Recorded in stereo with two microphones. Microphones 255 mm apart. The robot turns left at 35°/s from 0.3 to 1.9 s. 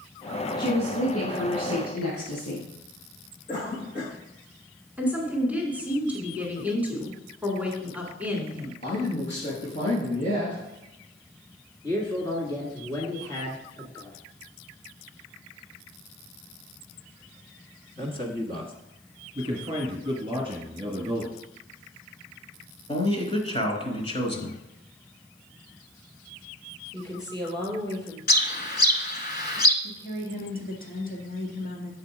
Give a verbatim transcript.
Jim sleeping from receipt in ecstasy. And something did seem to be getting into, or waking up in him. I didn't expect to find him yet. Years rolled on again to when he had a daughter. Then said he lost. We can find a good lodging in the other village. Only a good child can be chosen. You can see a long way from him. We carried him into the tent and laid him on the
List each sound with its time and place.
0.6 s a woman speaking: 140° left, 3.5 m; by 2.7 s 95° left, 3.5 m
3.5 s a cough: 40° left (ahead or behind), 4 m
5.0 s a woman speaking: 5° right (ahead or behind), 1.5 m
8.8 s a man speaking: 40° left (ahead or behind), 4 m
11.8 s a man speaking: 15° left (ahead or behind), 1.7 m
18.0 s a man speaking: 20° left (ahead or behind), 1.3 m
19.4 s a man speaking: 20° right (ahead or behind), 1.5 m
22.9 s a man speaking: 25° left (ahead or behind), 1.5 m
26.9 s a woman speaking: 10° left (ahead or behind), 2 m
28.3 s a bird: 40° left (ahead or behind), 0.7 m
29.8 s a woman speaking: 35° left (ahead or behind), 2 m